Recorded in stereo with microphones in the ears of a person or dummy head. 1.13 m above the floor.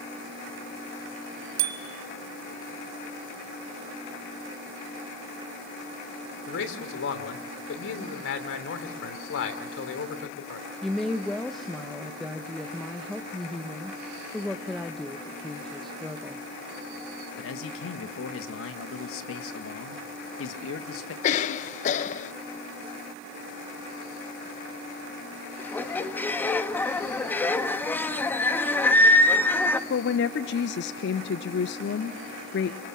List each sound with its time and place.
1.6 s a bicycle bell: 85° right, 2 m
6.5 s a man speaking: 80° left, 3 m
10.8 s a woman speaking: 5° right (ahead or behind), 0.8 m
17.4 s a man speaking: 55° left (ahead or behind), 1.6 m
21.2 s a cough: 45° left (ahead or behind), 0.6 m
25.6 s a squeak: 5° left (ahead or behind), 0.9 m
29.9 s a woman speaking: 50° left (ahead or behind), 0.9 m